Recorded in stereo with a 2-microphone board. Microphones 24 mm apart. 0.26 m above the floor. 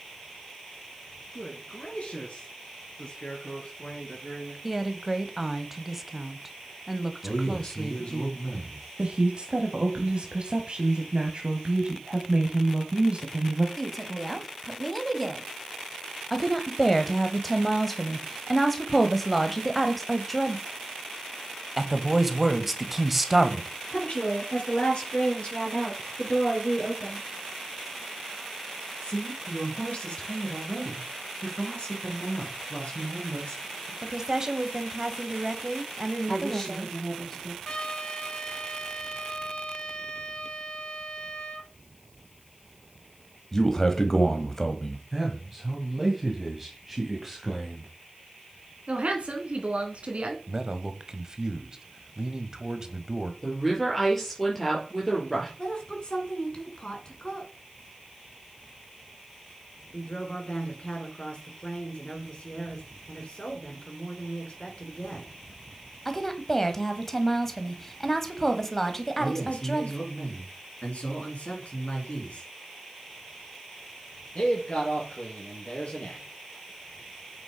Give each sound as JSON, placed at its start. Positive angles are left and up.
{"t": 1.3, "sound": "a man speaking", "side_deg": 60, "distance_m": 4.5}
{"t": 4.6, "sound": "a woman speaking", "side_deg": -5, "distance_m": 1.1}
{"t": 7.2, "sound": "a man speaking", "side_deg": 45, "distance_m": 3.0}
{"t": 9.0, "sound": "a woman speaking", "side_deg": -45, "distance_m": 1.3}
{"t": 13.8, "sound": "a woman speaking", "side_deg": 5, "distance_m": 1.2}
{"t": 16.3, "sound": "a woman speaking", "side_deg": 5, "distance_m": 1.0}
{"t": 21.8, "sound": "a man speaking", "side_deg": -5, "distance_m": 1.3}
{"t": 23.9, "sound": "a woman speaking", "side_deg": 50, "distance_m": 4.5}
{"t": 29.0, "sound": "a woman speaking", "side_deg": 50, "distance_m": 3.5}
{"t": 34.0, "sound": "a woman speaking", "side_deg": -25, "distance_m": 1.3}
{"t": 36.3, "sound": "a woman speaking", "side_deg": 5, "distance_m": 4.0}
{"t": 37.6, "sound": "a trumpet", "side_deg": 50, "distance_m": 1.5}
{"t": 43.5, "sound": "a man speaking", "side_deg": 20, "distance_m": 1.4}
{"t": 45.1, "sound": "a man speaking", "side_deg": -5, "distance_m": 1.9}
{"t": 48.9, "sound": "a woman speaking", "side_deg": -60, "distance_m": 2.5}
{"t": 50.5, "sound": "a man speaking", "side_deg": -25, "distance_m": 1.1}
{"t": 53.4, "sound": "a woman speaking", "side_deg": 5, "distance_m": 4.5}
{"t": 55.6, "sound": "a woman speaking", "side_deg": 40, "distance_m": 3.0}
{"t": 59.9, "sound": "a woman speaking", "side_deg": 55, "distance_m": 3.5}
{"t": 66.0, "sound": "a woman speaking", "side_deg": 15, "distance_m": 1.6}
{"t": 69.2, "sound": "a man speaking", "side_deg": 70, "distance_m": 4.0}
{"t": 74.3, "sound": "a man speaking", "side_deg": 45, "distance_m": 5.0}